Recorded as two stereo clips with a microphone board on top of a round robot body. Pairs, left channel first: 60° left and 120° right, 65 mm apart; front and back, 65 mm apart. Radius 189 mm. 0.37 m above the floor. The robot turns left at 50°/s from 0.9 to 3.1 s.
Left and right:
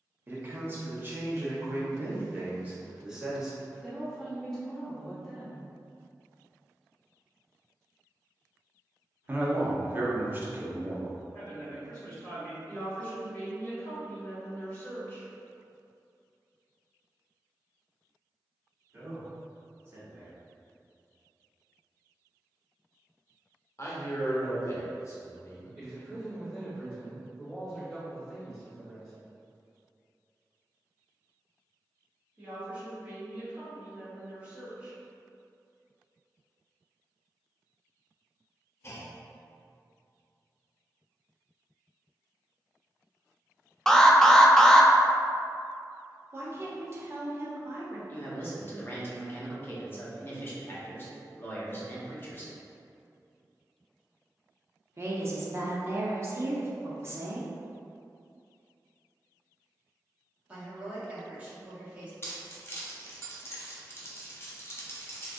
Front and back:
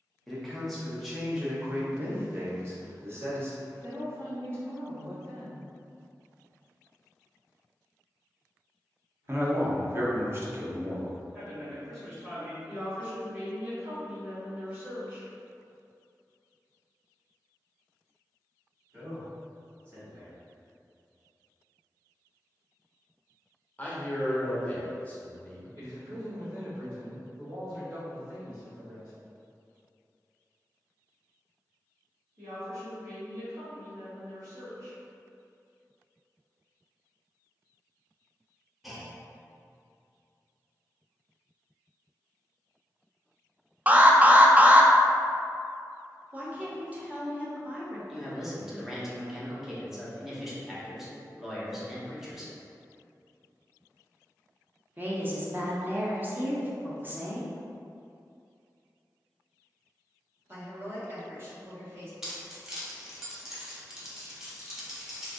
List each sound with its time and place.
0.3 s a man speaking: 85° right, 1.0 m; by 3.6 s 165° left, 1.0 m
3.7 s a woman speaking: 145° left, 1.3 m
9.3 s a man speaking: 160° right, 0.9 m
11.3 s a man speaking: 110° left, 1.3 m
12.7 s a woman speaking: 115° left, 1.7 m
18.9 s a man speaking: 150° right, 1.9 m
23.8 s a man speaking: 55° left, 1.1 m
25.8 s a man speaking: 145° left, 2.0 m
32.4 s a woman speaking: 175° left, 2.0 m
38.8 s a clunk: 90° left, 0.7 m
43.9 s an alarm: 135° left, 0.6 m
46.3 s a woman speaking: 125° right, 1.1 m
48.1 s a man speaking: 100° left, 1.1 m
55.0 s a woman speaking: 135° right, 0.9 m
60.5 s a woman speaking: straight behind, 1.5 m
62.2 s keys jangling: 100° left, 1.0 m